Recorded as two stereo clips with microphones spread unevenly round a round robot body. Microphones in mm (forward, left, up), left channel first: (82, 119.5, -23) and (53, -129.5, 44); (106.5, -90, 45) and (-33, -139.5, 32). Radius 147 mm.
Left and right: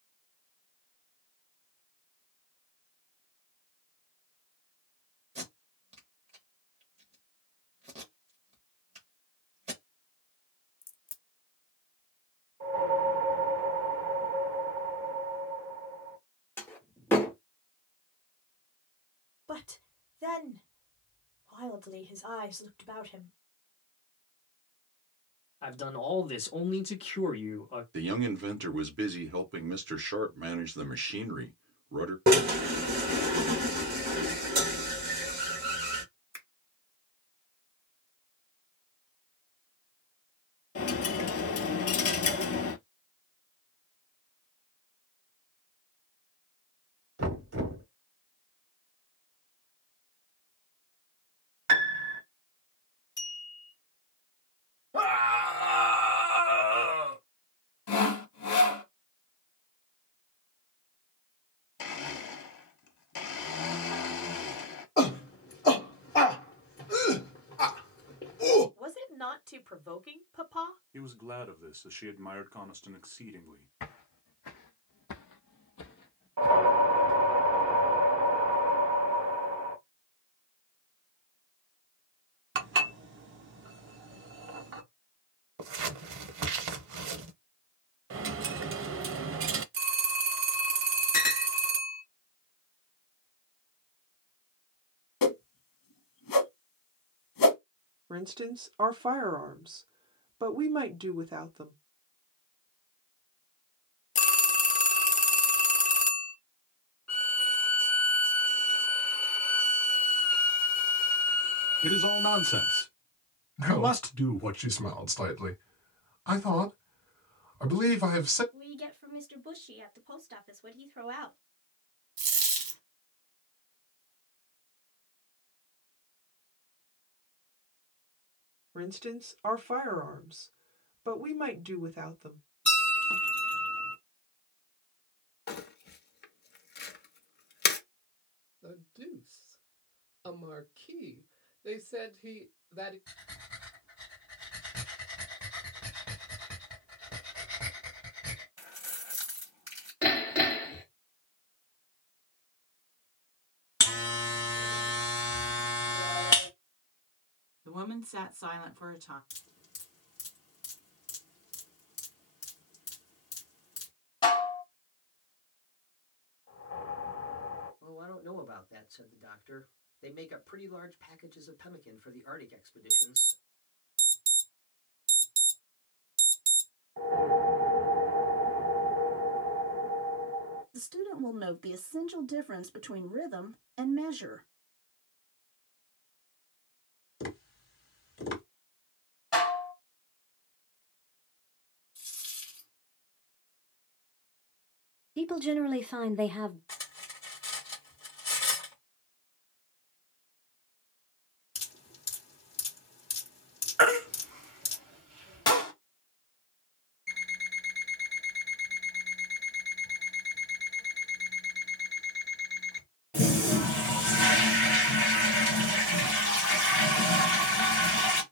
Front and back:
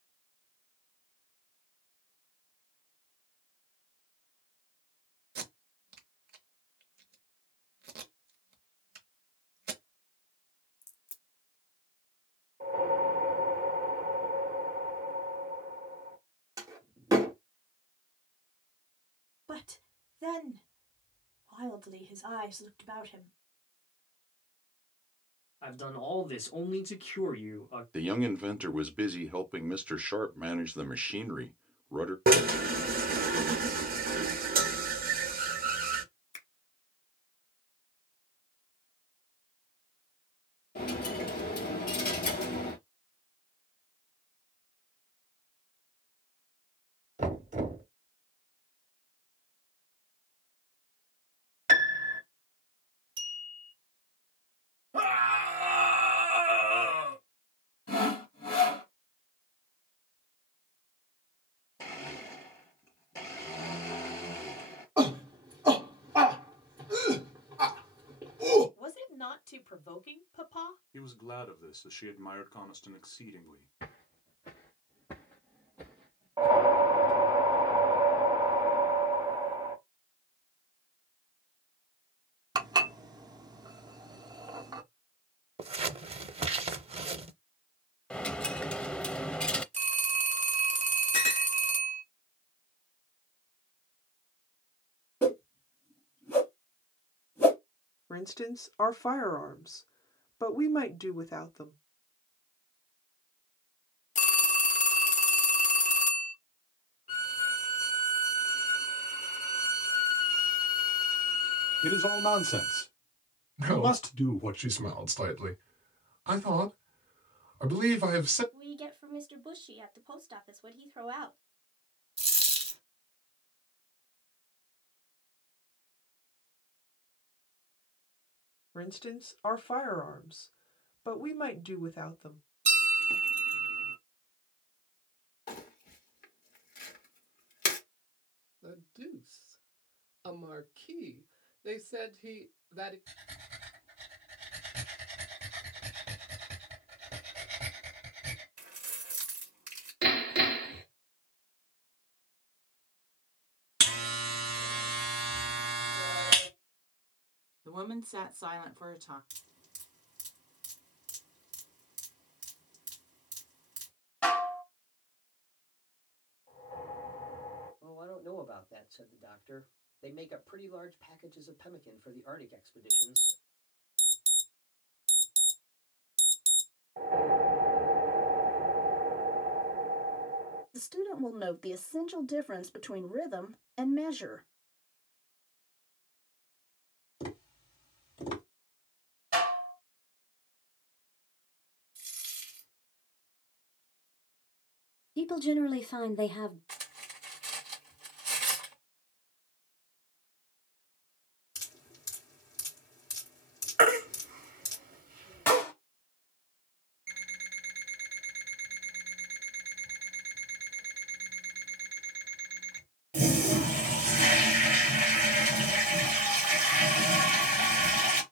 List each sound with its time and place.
5.3 s tape being pulled: 170° right, 0.7 m
10.8 s a crack: 25° left, 1.2 m
12.6 s a whoosh: 145° right, 1.0 m
16.6 s a door slam: 145° left, 0.5 m
19.5 s a woman speaking: 160° left, 1.4 m
25.6 s a man speaking: 55° left, 1.0 m
27.9 s a man speaking: 100° right, 0.8 m
32.3 s a drill: 160° right, 0.8 m
36.3 s a finger snap: 5° right, 1.3 m
40.8 s a dropped coin: 45° left, 0.9 m
47.2 s knocking: 145° right, 1.4 m
51.7 s a piano: 130° right, 1.2 m
53.2 s a clink: 150° left, 1.2 m
54.9 s a scream: 175° right, 1.5 m
57.9 s sawing: 65° left, 1.3 m
61.8 s a blender: 95° left, 1.0 m
65.0 s a shout: 135° left, 1.1 m
68.8 s a woman speaking: straight ahead, 1.2 m
70.9 s a man speaking: 5° left, 0.9 m
73.8 s footsteps: 80° left, 1.3 m; by 77.2 s 150° right, 0.8 m
76.4 s a whoosh: 120° right, 1.3 m
82.5 s dishes clattering: 130° right, 0.7 m
85.6 s scissors: 105° right, 0.6 m
88.1 s a dropped coin: 65° right, 0.6 m
89.7 s a phone ringing: 125° right, 1.4 m
91.1 s a clink: 60° left, 1.1 m
95.2 s a whoosh: 100° left, 0.6 m
98.1 s a woman speaking: 15° right, 0.7 m
104.2 s a phone ringing: 45° left, 0.6 m
107.1 s a violin: 10° left, 1.3 m
111.8 s a man speaking: 20° left, 1.7 m
113.6 s a man speaking: 175° left, 1.8 m
118.5 s a woman speaking: 150° right, 1.1 m
122.2 s a dropped coin: 105° right, 0.9 m
128.8 s a woman speaking: 25° right, 0.9 m
132.7 s a bell: 170° left, 1.8 m
135.5 s crumpling: 45° left, 0.8 m
138.6 s a woman speaking: 175° right, 1.4 m
143.1 s breathing: 170° left, 1.6 m
148.6 s keys jangling: 175° left, 1.6 m
150.0 s hammering: 175° left, 1.1 m
153.8 s a buzzer: 165° left, 0.5 m
157.7 s a woman speaking: 120° right, 1.6 m
159.3 s dripping: 155° left, 1.3 m
164.2 s dishes clattering: 105° left, 0.6 m
166.5 s a whoosh: 70° left, 1.6 m
167.8 s a man speaking: 80° left, 1.7 m
172.9 s an alarm: 125° right, 0.9 m
177.0 s a whoosh: 140° right, 0.6 m
180.7 s a woman speaking: 75° right, 0.8 m
187.2 s tapping: 75° left, 1.8 m
189.3 s dishes clattering: 170° left, 1.4 m
191.9 s a dropped coin: 165° left, 1.3 m
195.2 s a woman speaking: 20° left, 0.7 m
196.7 s cutlery clinking: 160° left, 1.0 m
201.6 s dripping: 80° left, 1.3 m
203.8 s a baby crying: 140° right, 1.1 m
205.5 s a clap: 90° left, 1.1 m
207.1 s an alarm clock: 170° left, 1.5 m
213.1 s a toilet flushing: 170° left, 1.6 m